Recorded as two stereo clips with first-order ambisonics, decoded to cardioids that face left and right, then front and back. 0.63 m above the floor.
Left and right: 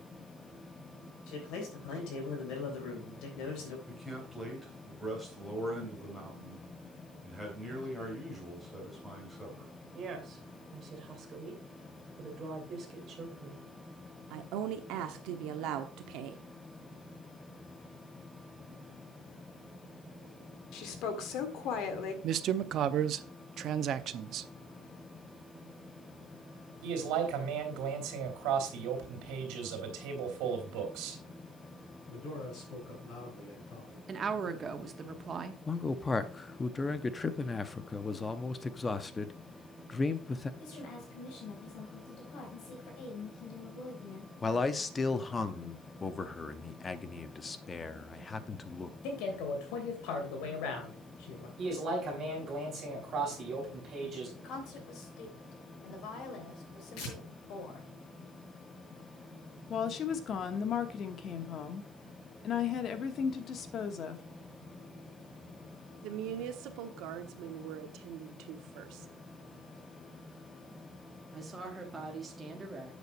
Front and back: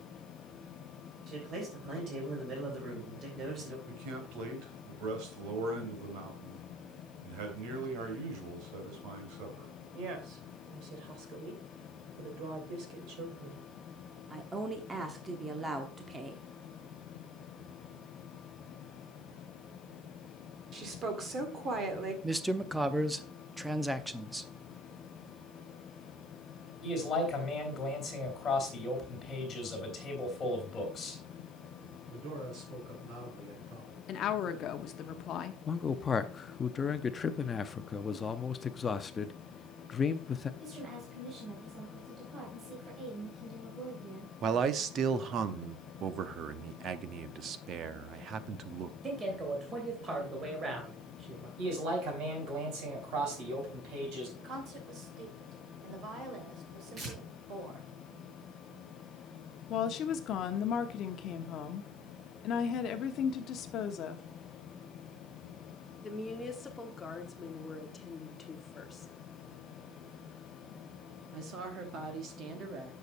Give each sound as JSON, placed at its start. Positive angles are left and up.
{"t": 1.3, "sound": "a man speaking", "azimuth_deg": 120, "distance_m": 3.5}
{"t": 3.9, "sound": "a man speaking", "azimuth_deg": 180, "distance_m": 3.0}
{"t": 9.9, "sound": "a woman speaking", "azimuth_deg": -150, "distance_m": 2.5}
{"t": 14.3, "sound": "a woman speaking", "azimuth_deg": -105, "distance_m": 1.0}
{"t": 20.7, "sound": "a woman speaking", "azimuth_deg": 120, "distance_m": 1.8}
{"t": 22.2, "sound": "a man speaking", "azimuth_deg": -95, "distance_m": 0.6}
{"t": 26.8, "sound": "a man speaking", "azimuth_deg": -65, "distance_m": 2.5}
{"t": 32.1, "sound": "a man speaking", "azimuth_deg": 135, "distance_m": 6.0}
{"t": 34.1, "sound": "a woman speaking", "azimuth_deg": -30, "distance_m": 1.0}
{"t": 35.7, "sound": "a man speaking", "azimuth_deg": 35, "distance_m": 0.6}
{"t": 40.6, "sound": "a woman speaking", "azimuth_deg": 120, "distance_m": 3.0}
{"t": 44.4, "sound": "a man speaking", "azimuth_deg": 155, "distance_m": 0.7}
{"t": 49.0, "sound": "a man speaking", "azimuth_deg": 110, "distance_m": 2.5}
{"t": 51.6, "sound": "a man speaking", "azimuth_deg": -150, "distance_m": 4.5}
{"t": 54.4, "sound": "a woman speaking", "azimuth_deg": 130, "distance_m": 3.0}
{"t": 57.0, "sound": "tearing paper", "azimuth_deg": 120, "distance_m": 4.5}
{"t": 59.7, "sound": "a woman speaking", "azimuth_deg": 40, "distance_m": 0.9}
{"t": 66.0, "sound": "a woman speaking", "azimuth_deg": -70, "distance_m": 1.2}
{"t": 71.3, "sound": "a woman speaking", "azimuth_deg": -160, "distance_m": 1.2}